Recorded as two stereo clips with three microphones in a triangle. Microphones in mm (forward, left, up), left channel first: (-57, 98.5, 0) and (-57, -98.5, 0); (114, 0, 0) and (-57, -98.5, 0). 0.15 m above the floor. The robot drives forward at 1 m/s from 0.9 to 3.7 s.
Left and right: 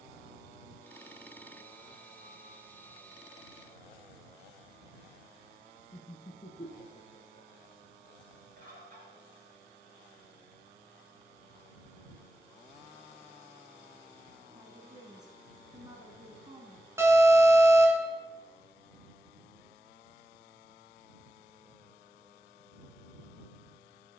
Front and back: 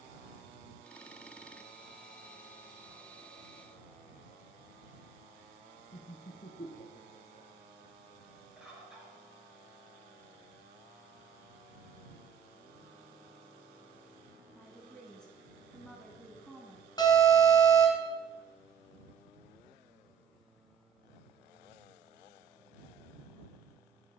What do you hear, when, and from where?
5.9 s laughter: 50° left, 1.5 m
8.6 s a bird: 65° right, 3 m
14.6 s a woman speaking: 50° right, 1.1 m
17.0 s an alarm: 25° right, 1.6 m